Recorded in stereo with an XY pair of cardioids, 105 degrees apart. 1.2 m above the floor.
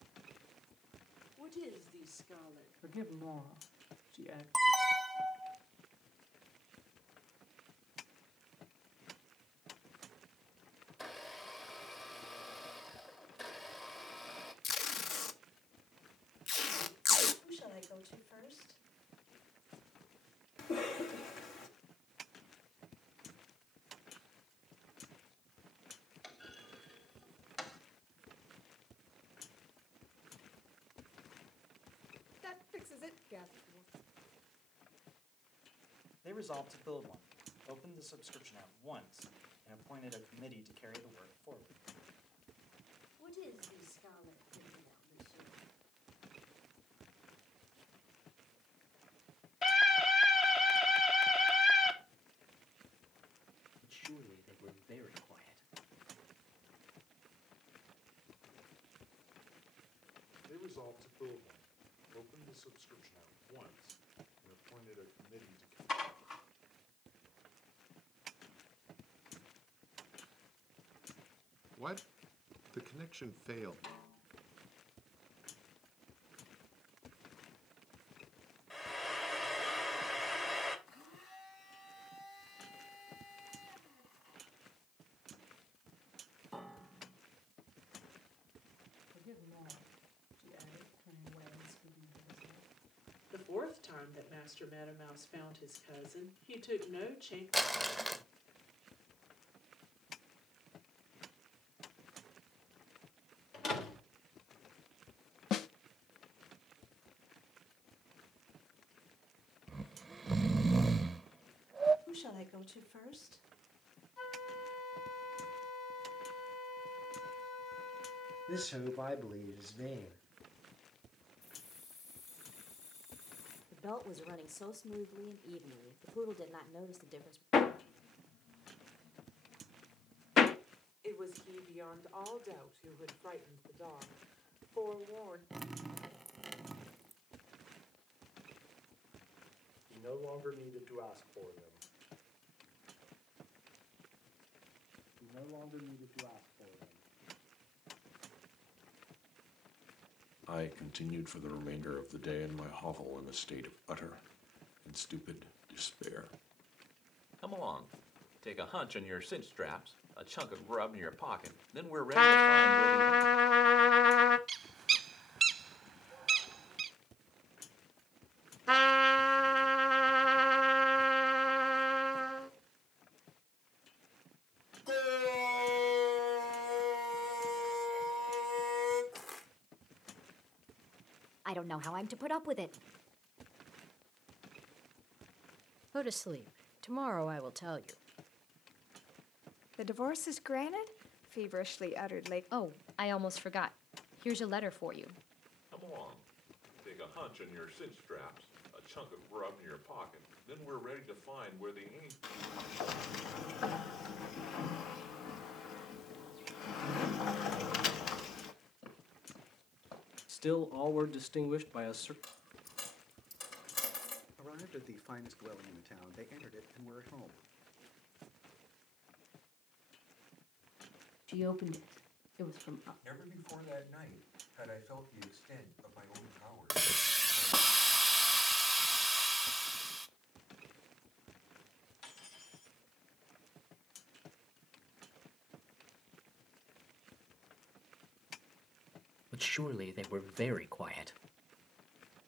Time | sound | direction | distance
1.4 | a woman speaking | 35° left | 3 m
2.8 | a woman speaking | 60° left | 2.5 m
4.5 | an alarm | 5° left | 1.9 m
10.9 | a blender | 25° left | 2.5 m
14.6 | tape being pulled | 60° left | 1.1 m
17.4 | a woman speaking | 70° left | 6.5 m
20.6 | a cough | 65° left | 2.5 m
26.2 | a clunk | 15° left | 2.5 m
32.4 | a woman speaking | 20° left | 1.6 m
36.2 | a man speaking | 25° left | 3.5 m
43.2 | a woman speaking | 70° left | 6 m
49.6 | a scream | 50° left | 3 m
53.8 | a man speaking | 65° left | 3.5 m
60.5 | a man speaking | 55° left | 4.5 m
65.9 | dishes clattering | 65° left | 5.5 m
71.8 | a man speaking | 15° right | 1.2 m
73.8 | a snare drum | 65° left | 5 m
78.7 | frying | 25° left | 2.5 m
80.9 | a blender | 65° left | 5 m
86.5 | a piano | straight ahead | 1.5 m
89.1 | a woman speaking | 70° left | 5.5 m
93.3 | a woman speaking | 55° left | 4.5 m
97.5 | crumpling | 5° left | 1.0 m
103.5 | a door slam | 60° left | 4 m
105.5 | a snare drum | 65° left | 0.6 m
109.7 | snoring | 25° right | 0.6 m
112.1 | a woman speaking | 70° left | 3.5 m
114.2 | a flute | 50° left | 1.3 m
118.5 | a man speaking | 10° left | 2.5 m
121.4 | keys jangling | 70° left | 6 m
123.7 | a woman speaking | 25° left | 1.6 m
127.5 | hammering | 60° left | 1.1 m
131.0 | a woman speaking | 40° left | 4 m
135.5 | dripping | 15° right | 1.0 m
139.9 | a man speaking | 30° left | 3 m
145.2 | a man speaking | 55° left | 2 m
150.5 | a man speaking | 60° left | 1.3 m
157.4 | a man speaking | 25° left | 1.8 m
162.2 | a trumpet | 55° left | 0.9 m
164.5 | a bird | 45° right | 0.6 m
168.7 | a trumpet | straight ahead | 2.0 m
174.9 | a shout | 55° left | 5 m
179.1 | crushing | 30° left | 1.9 m
181.4 | a woman speaking | straight ahead | 0.7 m
185.9 | a woman speaking | 20° right | 0.6 m
189.8 | a woman speaking | 65° left | 0.6 m
192.5 | a woman speaking | 70° left | 0.7 m
195.7 | a man speaking | 50° left | 4 m
202.2 | a sliding door | 65° left | 1.0 m
208.8 | footsteps | 65° left | 6 m
210.3 | a man speaking | 65° left | 1.2 m
212.2 | a dropped coin | 65° left | 6 m
214.4 | a man speaking | 20° left | 1.3 m
221.3 | a woman speaking | 70° left | 1.3 m
223.0 | a man speaking | 70° left | 6.5 m
226.7 | a hiss | straight ahead | 0.9 m
232.0 | cutlery clinking | 65° left | 4 m
239.3 | a man speaking | 5° left | 1.0 m